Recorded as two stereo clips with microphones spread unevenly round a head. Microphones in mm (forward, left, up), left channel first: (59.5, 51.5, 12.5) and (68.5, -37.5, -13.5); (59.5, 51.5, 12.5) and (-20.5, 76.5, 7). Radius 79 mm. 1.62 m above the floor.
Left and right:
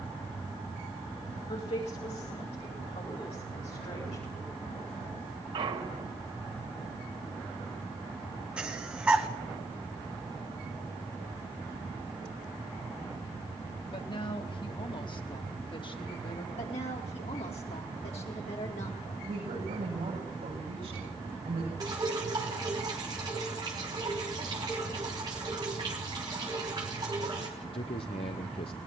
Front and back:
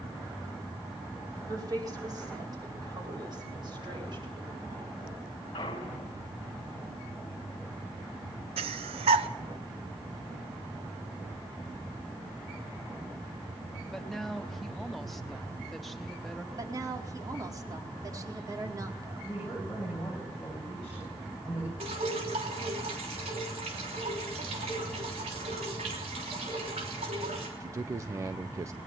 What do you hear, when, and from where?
1.5 s a woman speaking: 120° left, 9 m; by 5.0 s 135° left, 10.5 m
5.5 s a clunk: 65° right, 2 m
8.6 s breathing: 170° right, 1.0 m
13.9 s a woman speaking: 70° left, 2.5 m
16.5 s a woman speaking: 115° left, 4.5 m
19.2 s a woman speaking: 100° right, 8 m
21.8 s dripping: 155° right, 3 m
27.6 s a man speaking: 105° left, 0.8 m